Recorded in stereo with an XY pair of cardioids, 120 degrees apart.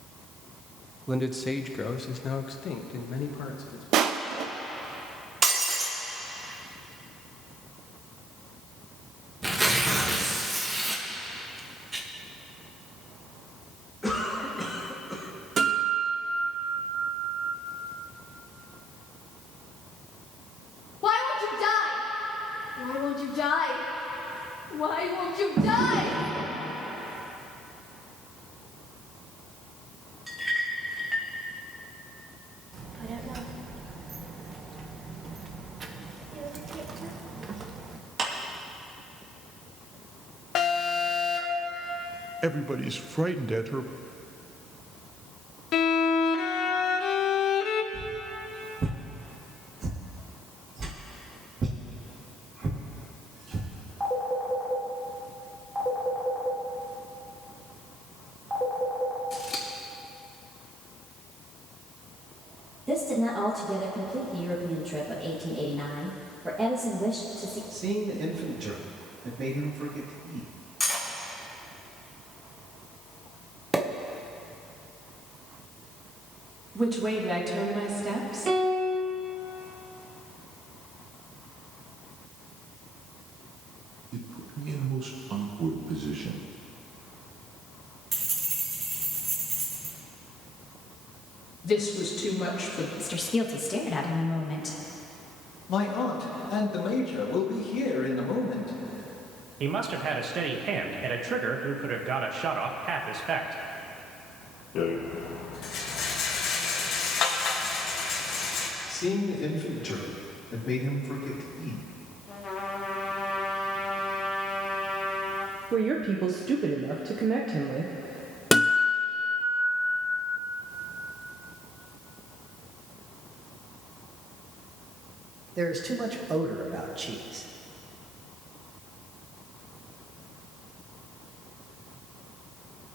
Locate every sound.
1.1 s a man speaking: 15° right, 0.9 m; by 3.8 s 70° left, 2 m
3.9 s crushing: 70° right, 0.7 m
5.4 s breaking glass: 40° right, 2.5 m
9.4 s tearing paper: 15° right, 1.5 m
14.0 s a cough: 10° left, 2 m
15.6 s a guitar: 45° right, 4 m
21.0 s a shout: 60° left, 1.1 m
25.6 s a drawer: 55° right, 2.5 m
30.3 s a clink: 10° right, 1.6 m
32.7 s a child speaking: 40° right, 1.3 m
38.2 s a clap: 45° right, 2 m
40.5 s an alarm: 60° left, 1.4 m
42.4 s a man speaking: 15° right, 0.7 m
45.7 s a violin: 65° left, 0.8 m
47.9 s a whoosh: 45° right, 3 m
54.0 s a phone ringing: 15° right, 2 m
59.3 s scissors: 40° left, 4 m
62.9 s a woman speaking: 20° right, 2 m
67.7 s a man speaking: 55° right, 3 m
70.8 s cutlery clinking: 10° left, 2.5 m
73.7 s a pop: 10° right, 1.0 m
76.8 s a woman speaking: 20° right, 3 m
78.5 s a piano: 40° right, 3 m
84.1 s a man speaking: 55° right, 1.3 m
88.1 s keys jangling: 45° right, 3 m
91.6 s a woman speaking: 50° left, 3.5 m
93.0 s a woman speaking: 25° left, 2.5 m
95.7 s a man speaking: 65° left, 2 m
99.6 s a man speaking: 50° right, 1.5 m
104.8 s a rattle: 70° left, 1.8 m
108.9 s a man speaking: 40° left, 3.5 m
112.3 s a trumpet: 30° left, 2 m
115.7 s a woman speaking: 40° right, 1.0 m
118.5 s a guitar: 5° left, 0.7 m
125.6 s a man speaking: 35° right, 1.7 m